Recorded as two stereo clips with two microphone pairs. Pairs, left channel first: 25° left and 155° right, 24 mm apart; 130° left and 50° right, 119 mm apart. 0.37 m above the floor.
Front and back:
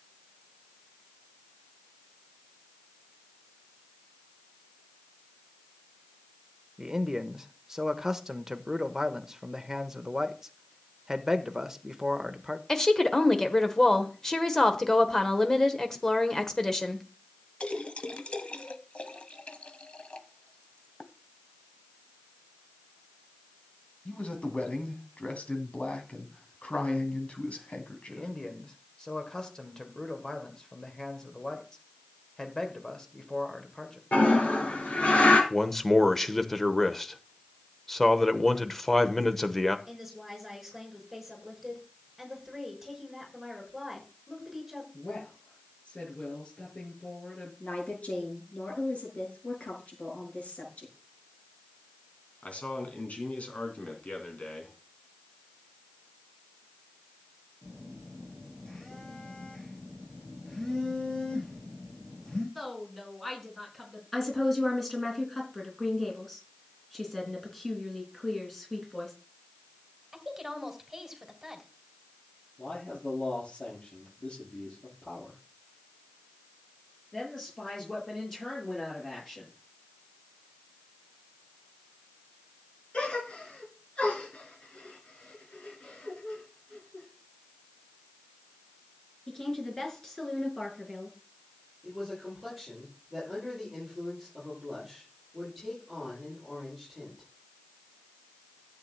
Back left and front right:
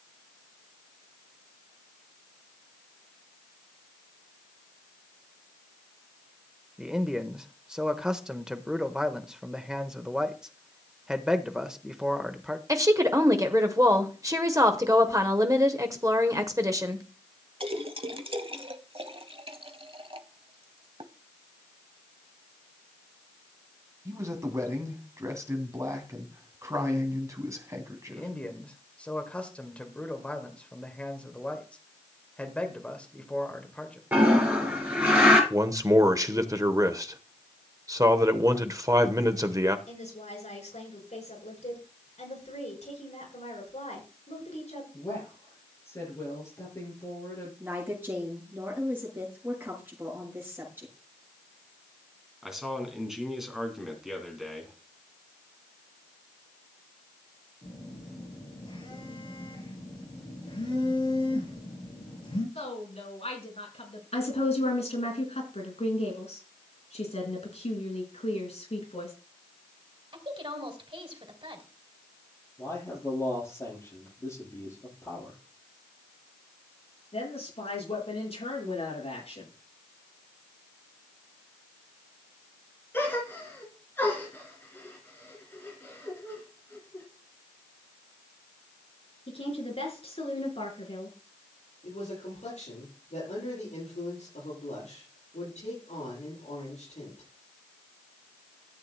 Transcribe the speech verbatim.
The Indians, so accustomed to brutal violence from the hands of the whites, had begged of us before our departure. If she could only get rid of wool, she resolved to go upon a limited exploring expedition. He was at the wedding, dressed in black and crying into his handkerchief. The Indians, so accustomed to brutal violence from the hands of the whites, had begged of us before our departure. Once more she lifted her wrist, saw that it wanted five minutes of the hour. In this wise I exclaimed with face uplifted, and the three, taking that for my reply, looked at each other. Well, said Will, stepping forward. And neither Jane nor Elizabeth were comfortable on this subject. I saw an ingenious argument the other day. Oh, no, I did not come to... I suppose you are Mister Matthew Cuthbert of Green Gables, she said in a peculiarly clear, sweet voice. I think it almost pays for the thud. Why has the law sanctioned this abuse of power? Then the spy's weapon in turn went out of action. He came to the best saloon of Barkerville. It was a complexion that under the influence of a blush would take on an orange tint.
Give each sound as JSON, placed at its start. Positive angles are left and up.
{"t": 6.8, "sound": "a man speaking", "azimuth_deg": -130, "distance_m": 0.8}
{"t": 12.7, "sound": "a woman speaking", "azimuth_deg": -25, "distance_m": 1.3}
{"t": 17.6, "sound": "a splash", "azimuth_deg": -10, "distance_m": 0.9}
{"t": 24.1, "sound": "a man speaking", "azimuth_deg": 10, "distance_m": 2.5}
{"t": 28.1, "sound": "a man speaking", "azimuth_deg": 55, "distance_m": 1.7}
{"t": 34.1, "sound": "a toilet flushing", "azimuth_deg": 25, "distance_m": 4.5}
{"t": 35.5, "sound": "a man speaking", "azimuth_deg": -45, "distance_m": 1.0}
{"t": 39.9, "sound": "a woman speaking", "azimuth_deg": 120, "distance_m": 6.0}
{"t": 44.9, "sound": "a woman speaking", "azimuth_deg": 65, "distance_m": 6.5}
{"t": 47.6, "sound": "a woman speaking", "azimuth_deg": 20, "distance_m": 6.5}
{"t": 52.4, "sound": "a man speaking", "azimuth_deg": 35, "distance_m": 3.0}
{"t": 57.6, "sound": "a phone buzzing", "azimuth_deg": 85, "distance_m": 9.0}
{"t": 62.5, "sound": "a woman speaking", "azimuth_deg": 105, "distance_m": 4.5}
{"t": 64.1, "sound": "a woman speaking", "azimuth_deg": 105, "distance_m": 3.5}
{"t": 70.1, "sound": "a woman speaking", "azimuth_deg": -80, "distance_m": 2.5}
{"t": 72.6, "sound": "a man speaking", "azimuth_deg": 65, "distance_m": 7.5}
{"t": 77.1, "sound": "a woman speaking", "azimuth_deg": 95, "distance_m": 8.5}
{"t": 82.9, "sound": "a gasp", "azimuth_deg": 55, "distance_m": 4.0}
{"t": 89.3, "sound": "a woman speaking", "azimuth_deg": 95, "distance_m": 4.0}
{"t": 91.8, "sound": "a man speaking", "azimuth_deg": 115, "distance_m": 9.5}